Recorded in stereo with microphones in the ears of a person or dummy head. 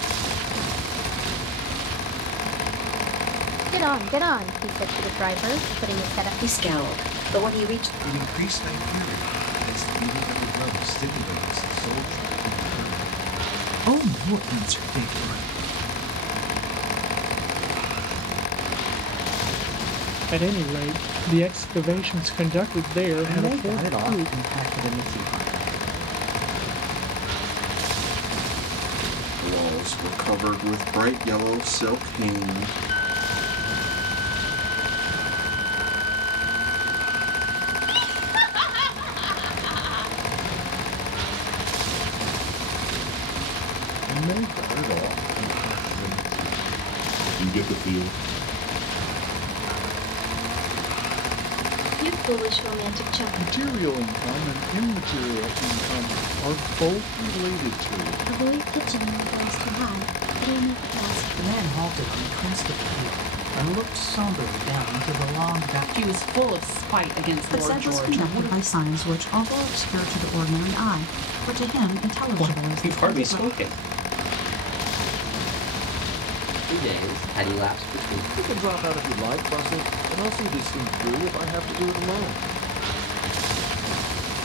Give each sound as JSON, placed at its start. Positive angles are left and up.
{"t": 3.7, "sound": "a woman speaking", "side_deg": -15, "distance_m": 0.5}
{"t": 6.4, "sound": "a woman speaking", "side_deg": 45, "distance_m": 2.5}
{"t": 8.0, "sound": "a man speaking", "side_deg": 70, "distance_m": 2.0}
{"t": 13.9, "sound": "a woman speaking", "side_deg": -65, "distance_m": 0.6}
{"t": 20.3, "sound": "a woman speaking", "side_deg": -5, "distance_m": 0.6}
{"t": 23.3, "sound": "a man speaking", "side_deg": -30, "distance_m": 0.5}
{"t": 29.4, "sound": "a man speaking", "side_deg": -65, "distance_m": 1.2}
{"t": 32.9, "sound": "a flute", "side_deg": 45, "distance_m": 1.2}
{"t": 37.9, "sound": "laughter", "side_deg": 75, "distance_m": 0.9}
{"t": 44.1, "sound": "a man speaking", "side_deg": 55, "distance_m": 0.6}
{"t": 47.4, "sound": "a man speaking", "side_deg": 70, "distance_m": 2.5}
{"t": 52.0, "sound": "a woman speaking", "side_deg": 35, "distance_m": 1.7}
{"t": 53.4, "sound": "a man speaking", "side_deg": 25, "distance_m": 0.6}
{"t": 58.3, "sound": "a woman speaking", "side_deg": 70, "distance_m": 0.7}
{"t": 61.4, "sound": "a man speaking", "side_deg": -30, "distance_m": 1.0}
{"t": 65.9, "sound": "a woman speaking", "side_deg": -40, "distance_m": 0.8}
{"t": 67.5, "sound": "a woman speaking", "side_deg": 80, "distance_m": 1.2}
{"t": 72.4, "sound": "a man speaking", "side_deg": 50, "distance_m": 1.3}
{"t": 76.7, "sound": "a man speaking", "side_deg": 55, "distance_m": 2.0}
{"t": 78.4, "sound": "a man speaking", "side_deg": -30, "distance_m": 0.5}